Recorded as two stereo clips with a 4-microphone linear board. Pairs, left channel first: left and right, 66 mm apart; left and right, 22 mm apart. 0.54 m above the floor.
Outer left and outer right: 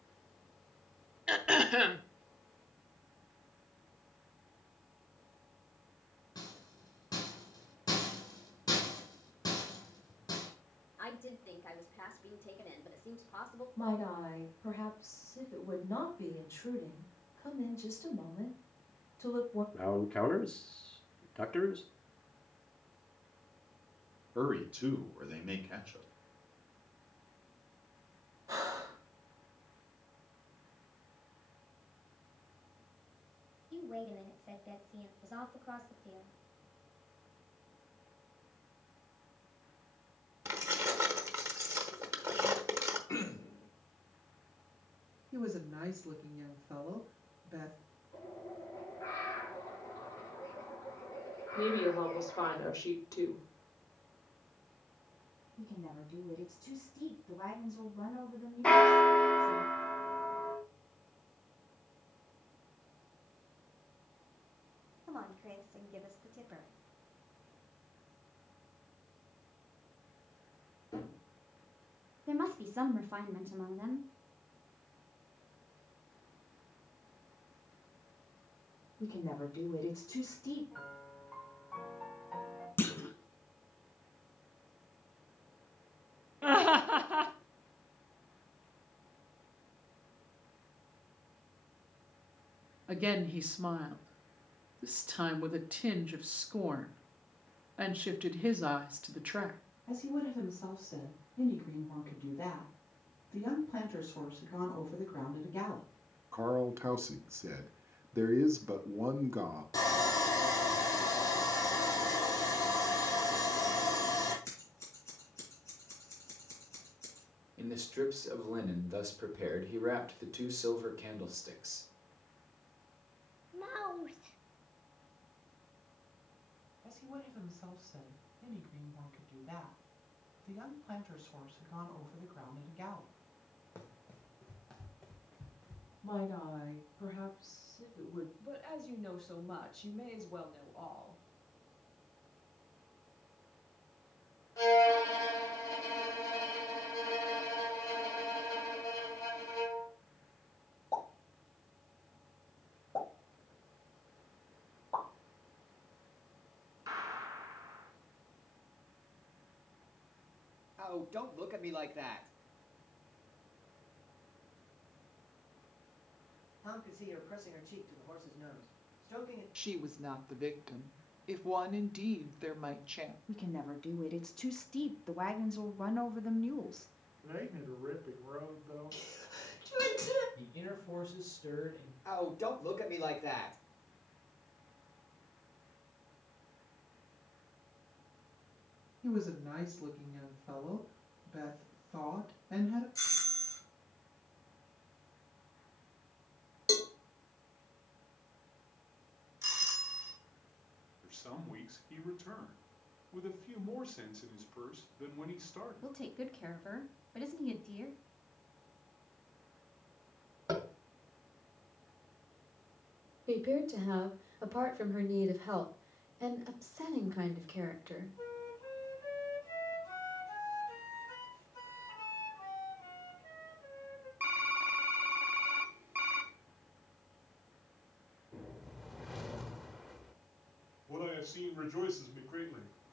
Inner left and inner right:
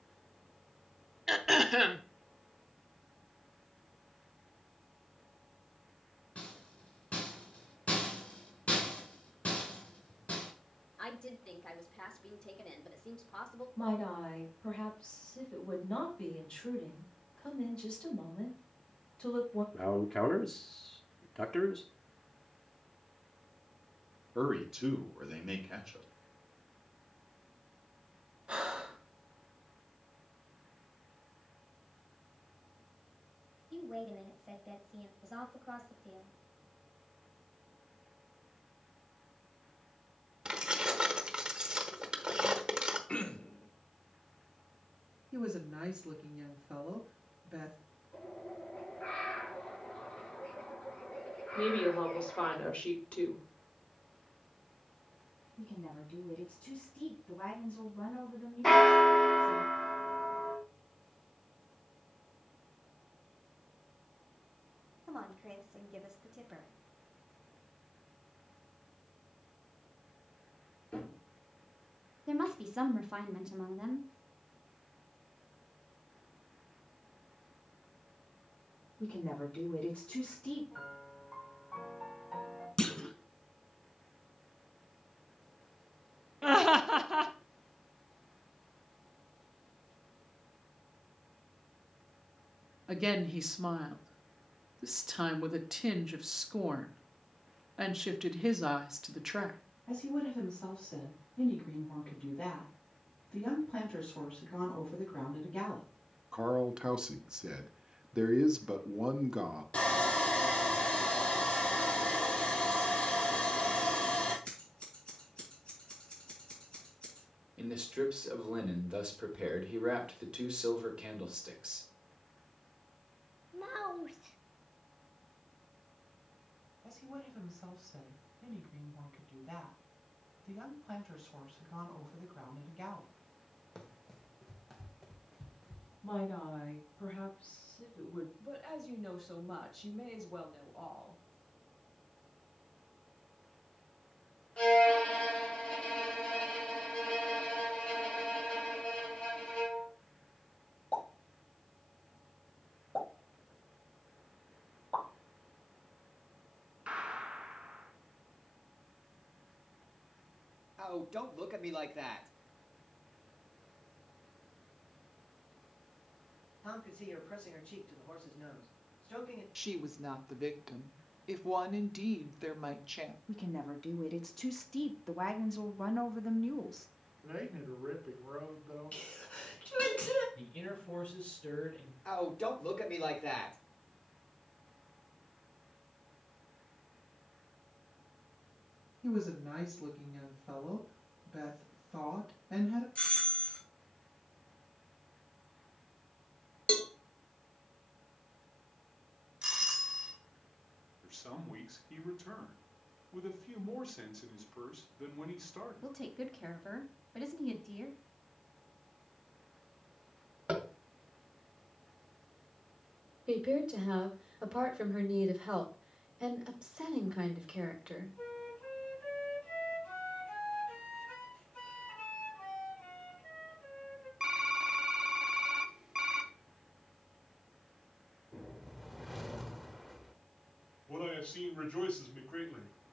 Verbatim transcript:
Might I, perhaps if it would not be intruding, come in just a moment to look one? Now encounters, doctors. Hurry, too, or they may catch us. You wait a minute, said Betsy, and was off across the field. He was a nice-looking young fellow, Beth. Maybe you'll help us find our sheep, too. We can never do it. It's too steep. The wagons will run over them. Come on, Chris, and give us the tipper. There must be some refinement among them. We can never do it. It's too steep. Again he smiled, this time with a tinge of scorn, and shifted his eyes to the track. As he would have himself said, any greenhorn could do that. The young planter's horse had gone over the ground at a gallop. Carl Tausig said, "There is but one God." In the strips of linen thus prepared, he wrapped the two silver candlesticks. Mouse! As he would have himself said, any greenhorn could do that. The young planter's horse had gone over the ground at a gallop. Might I, perhaps, if it would... But as you know so much, you may as well know all. Oh, don't look at me like that. Tom could see her pressing her cheek to the horse's nose, stroking it. She was not the victim. If one indeed there might chance. We can never do it. It's too steep. The wagons will run over the mules. It ain't a terrific road, though. The inner forces stirred and... Oh, don't look at me like that. He was a nice-looking young fellow, Beth thought, and had a... For some weeks, he returned, with a few more cents in his purse than when he started. We'll take good care of her, but isn't he a dear? He appeared to have, apart from her need of help, an upsetting kind of character. What I have seen rejoices me greatly.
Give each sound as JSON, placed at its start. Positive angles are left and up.
{"t": 1.3, "sound": "throat clearing", "side_deg": -15, "distance_m": 0.6}
{"t": 6.3, "sound": "a rattle", "side_deg": 75, "distance_m": 2.5}
{"t": 11.0, "sound": "a woman speaking", "side_deg": 35, "distance_m": 1.4}
{"t": 13.8, "sound": "a woman speaking", "side_deg": 40, "distance_m": 2.5}
{"t": 19.7, "sound": "a man speaking", "side_deg": 15, "distance_m": 0.7}
{"t": 24.4, "sound": "a man speaking", "side_deg": -15, "distance_m": 1.3}
{"t": 28.5, "sound": "breathing", "side_deg": -55, "distance_m": 1.2}
{"t": 33.7, "sound": "a woman speaking", "side_deg": -5, "distance_m": 2.5}
{"t": 40.5, "sound": "keys jangling", "side_deg": -45, "distance_m": 1.0}
{"t": 43.1, "sound": "throat clearing", "side_deg": 55, "distance_m": 0.6}
{"t": 45.3, "sound": "a woman speaking", "side_deg": -45, "distance_m": 1.3}
{"t": 48.1, "sound": "a bird", "side_deg": 50, "distance_m": 5.0}
{"t": 51.5, "sound": "a woman speaking", "side_deg": 60, "distance_m": 1.8}
{"t": 55.6, "sound": "a woman speaking", "side_deg": 80, "distance_m": 3.0}
{"t": 58.6, "sound": "a bell", "side_deg": 15, "distance_m": 1.3}
{"t": 65.1, "sound": "a woman speaking", "side_deg": -20, "distance_m": 1.3}
{"t": 70.9, "sound": "a cupboard door", "side_deg": 65, "distance_m": 3.0}
{"t": 72.3, "sound": "a woman speaking", "side_deg": -30, "distance_m": 0.9}
{"t": 79.0, "sound": "a woman speaking", "side_deg": 50, "distance_m": 5.5}
{"t": 80.7, "sound": "a piano", "side_deg": 0, "distance_m": 1.2}
{"t": 82.8, "sound": "a clunk", "side_deg": 35, "distance_m": 0.8}
{"t": 86.4, "sound": "laughter", "side_deg": -25, "distance_m": 0.6}
{"t": 92.9, "sound": "a woman speaking", "side_deg": -25, "distance_m": 0.9}
{"t": 99.9, "sound": "a woman speaking", "side_deg": 40, "distance_m": 4.0}
{"t": 106.3, "sound": "a man speaking", "side_deg": -40, "distance_m": 0.8}
{"t": 109.7, "sound": "sawing", "side_deg": 60, "distance_m": 2.5}
{"t": 114.5, "sound": "scissors", "side_deg": 45, "distance_m": 4.0}
{"t": 117.6, "sound": "a man speaking", "side_deg": -50, "distance_m": 1.7}
{"t": 123.5, "sound": "a child speaking", "side_deg": -15, "distance_m": 0.7}
{"t": 126.8, "sound": "a woman speaking", "side_deg": 5, "distance_m": 3.0}
{"t": 133.8, "sound": "running footsteps", "side_deg": 35, "distance_m": 1.5}
{"t": 136.0, "sound": "a woman speaking", "side_deg": 70, "distance_m": 3.5}
{"t": 138.4, "sound": "a woman speaking", "side_deg": 5, "distance_m": 2.5}
{"t": 144.6, "sound": "a violin", "side_deg": 55, "distance_m": 3.0}
{"t": 150.9, "sound": "a pop", "side_deg": 50, "distance_m": 5.5}
{"t": 156.9, "sound": "a gunshot", "side_deg": -65, "distance_m": 1.1}
{"t": 160.8, "sound": "a man speaking", "side_deg": -30, "distance_m": 0.8}
{"t": 166.6, "sound": "a man speaking", "side_deg": 60, "distance_m": 5.0}
{"t": 169.6, "sound": "a woman speaking", "side_deg": -15, "distance_m": 0.8}
{"t": 173.3, "sound": "a woman speaking", "side_deg": 10, "distance_m": 0.8}
{"t": 177.2, "sound": "a man speaking", "side_deg": -35, "distance_m": 1.6}
{"t": 178.9, "sound": "a sneeze", "side_deg": 70, "distance_m": 3.0}
{"t": 180.3, "sound": "a man speaking", "side_deg": 70, "distance_m": 6.0}
{"t": 182.1, "sound": "a man speaking", "side_deg": 45, "distance_m": 2.0}
{"t": 189.0, "sound": "a woman speaking", "side_deg": -5, "distance_m": 2.5}
{"t": 192.9, "sound": "a doorbell", "side_deg": 60, "distance_m": 4.0}
{"t": 196.7, "sound": "a cowbell", "side_deg": 55, "distance_m": 0.6}
{"t": 199.4, "sound": "a doorbell", "side_deg": -45, "distance_m": 1.9}
{"t": 201.0, "sound": "a man speaking", "side_deg": 10, "distance_m": 1.7}
{"t": 205.8, "sound": "a woman speaking", "side_deg": 10, "distance_m": 0.9}
{"t": 210.5, "sound": "tapping", "side_deg": -65, "distance_m": 1.1}
{"t": 213.3, "sound": "a woman speaking", "side_deg": -50, "distance_m": 1.9}
{"t": 218.2, "sound": "a flute", "side_deg": 75, "distance_m": 4.5}
{"t": 224.2, "sound": "typing on a keyboard", "side_deg": -35, "distance_m": 0.8}
{"t": 228.3, "sound": "a whoosh", "side_deg": -5, "distance_m": 0.7}
{"t": 230.9, "sound": "a man speaking", "side_deg": 55, "distance_m": 3.5}